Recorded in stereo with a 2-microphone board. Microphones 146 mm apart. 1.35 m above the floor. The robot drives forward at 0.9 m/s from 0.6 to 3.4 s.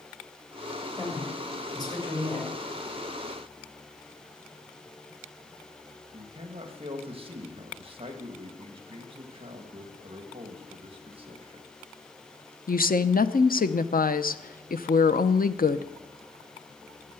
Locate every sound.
1.0 s a woman speaking: 25° left (ahead or behind), 6 m; by 2.5 s 30° left (ahead or behind), 4.5 m
6.1 s a man speaking: 40° right (ahead or behind), 1.7 m
12.7 s a woman speaking: 80° left, 0.7 m